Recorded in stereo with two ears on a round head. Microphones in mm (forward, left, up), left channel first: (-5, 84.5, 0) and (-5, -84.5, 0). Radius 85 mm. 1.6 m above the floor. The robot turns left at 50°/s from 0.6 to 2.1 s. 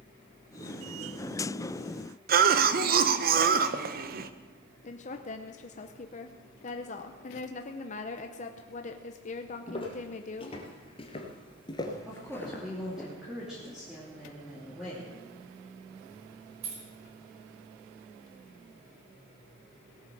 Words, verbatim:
In short then, Mistress Housekeeper, that is all, and there is nothing the matter except what it is feared Don Quixote may do. Of course, we won't encourage this young man in any way.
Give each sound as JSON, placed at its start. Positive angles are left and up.
{"t": 2.3, "sound": "a cough", "side_deg": -50, "distance_m": 0.9}
{"t": 4.8, "sound": "a woman speaking", "side_deg": 40, "distance_m": 0.7}
{"t": 9.7, "sound": "footsteps", "side_deg": 25, "distance_m": 3.5}
{"t": 12.1, "sound": "a woman speaking", "side_deg": -5, "distance_m": 2.5}
{"t": 16.6, "sound": "keys jangling", "side_deg": -80, "distance_m": 3.0}